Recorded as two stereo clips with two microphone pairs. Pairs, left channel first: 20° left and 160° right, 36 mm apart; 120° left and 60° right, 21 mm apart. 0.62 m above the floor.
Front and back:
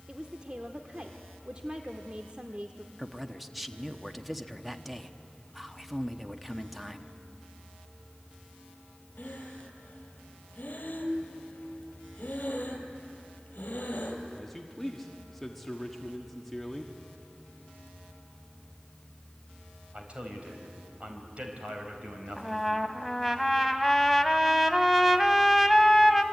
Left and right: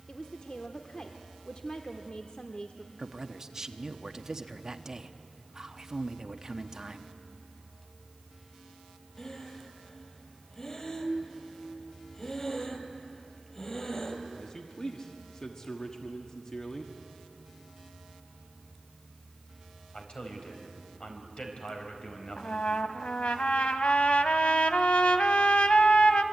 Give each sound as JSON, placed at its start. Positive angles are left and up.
{"t": 0.1, "sound": "a woman speaking", "azimuth_deg": 150, "distance_m": 1.2}
{"t": 3.0, "sound": "a man speaking", "azimuth_deg": -70, "distance_m": 1.0}
{"t": 9.2, "sound": "breathing", "azimuth_deg": 60, "distance_m": 3.0}
{"t": 14.3, "sound": "a man speaking", "azimuth_deg": 105, "distance_m": 1.4}
{"t": 19.9, "sound": "a man speaking", "azimuth_deg": 150, "distance_m": 4.0}
{"t": 22.4, "sound": "a trumpet", "azimuth_deg": 115, "distance_m": 1.1}